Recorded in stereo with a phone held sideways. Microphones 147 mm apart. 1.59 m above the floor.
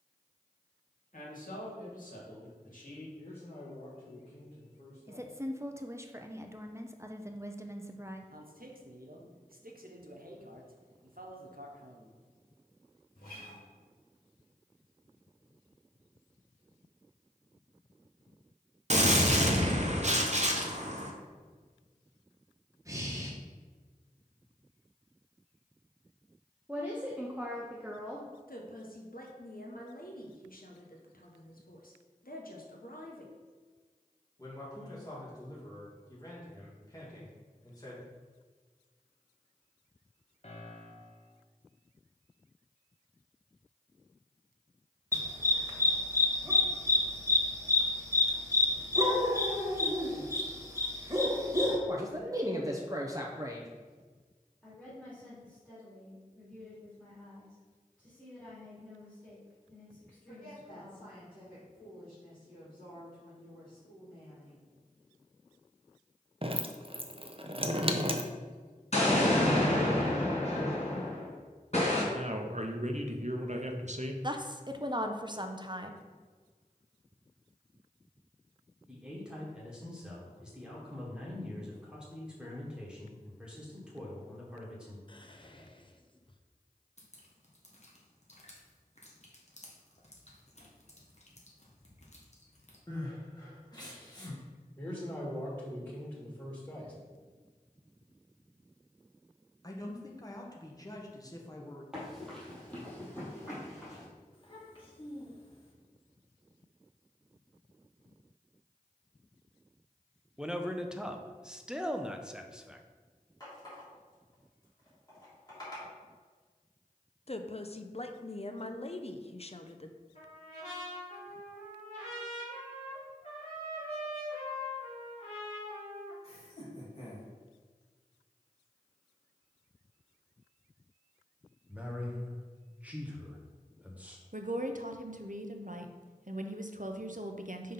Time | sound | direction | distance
1.1 | a man speaking | 65° left (ahead or behind) | 1.9 m
3.2 | a man speaking | 45° left (ahead or behind) | 1.2 m
5.1 | a woman speaking | 20° right (ahead or behind) | 0.5 m
8.3 | a man speaking | 80° right | 1.0 m
13.2 | a guitar | 75° left (ahead or behind) | 2.5 m
18.9 | a gunshot | 50° right (ahead or behind) | 0.7 m
22.9 | breathing | 20° right (ahead or behind) | 1.2 m
26.7 | a woman speaking | 10° right (ahead or behind) | 0.8 m
28.5 | a woman speaking | 80° left | 0.9 m
34.4 | a man speaking | 25° left (ahead or behind) | 2.5 m
40.4 | a piano | 45° left (ahead or behind) | 0.9 m
45.1 | a dog barking | 20° right (ahead or behind) | 1.4 m
51.9 | a man speaking | 25° right (ahead or behind) | 0.6 m
54.6 | a woman speaking | 5° left (ahead or behind) | 2.5 m
60.3 | a woman speaking | 70° left (ahead or behind) | 2.5 m
66.4 | dripping | 40° right (ahead or behind) | 0.5 m
68.9 | an explosion | 50° left (ahead or behind) | 2.5 m
72.1 | a man speaking | 50° right (ahead or behind) | 0.7 m
74.2 | a woman speaking | 30° right (ahead or behind) | 0.5 m
78.9 | a man speaking | 5° right (ahead or behind) | 1.4 m
85.1 | whispering | 35° left (ahead or behind) | 0.7 m
87.0 | dripping | 50° left (ahead or behind) | 1.2 m
92.9 | crying | 30° left (ahead or behind) | 1.8 m
94.8 | a man speaking | 25° left (ahead or behind) | 1.9 m
99.6 | a man speaking | 25° left (ahead or behind) | 1.0 m
101.9 | running footsteps | 5° right (ahead or behind) | 2.5 m
104.3 | a child speaking | 40° left (ahead or behind) | 1.8 m
110.4 | a man speaking | 5° right (ahead or behind) | 0.6 m
113.4 | a running tap | 25° left (ahead or behind) | 2.5 m
117.3 | a woman speaking | 45° left (ahead or behind) | 0.5 m
120.2 | a trumpet | 50° left (ahead or behind) | 2.5 m
126.2 | laughter | 45° left (ahead or behind) | 2.5 m
131.7 | a man speaking | 10° right (ahead or behind) | 0.8 m
134.3 | a woman speaking | 60° right (ahead or behind) | 0.6 m